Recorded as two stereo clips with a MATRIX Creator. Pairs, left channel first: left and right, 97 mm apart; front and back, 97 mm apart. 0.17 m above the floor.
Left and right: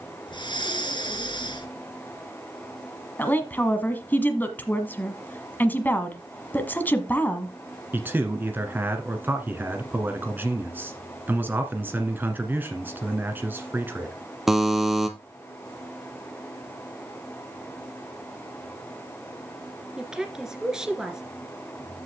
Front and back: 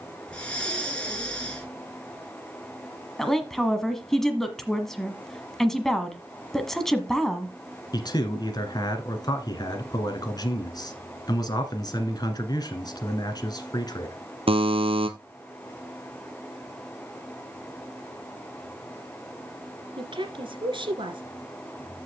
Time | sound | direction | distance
0.3 | breathing | 75° left | 2.5 m
3.2 | a woman speaking | 80° left | 1.4 m
7.9 | a man speaking | 25° right | 1.6 m
14.5 | a buzzer | 175° right | 1.2 m
20.0 | a woman speaking | 170° right | 2 m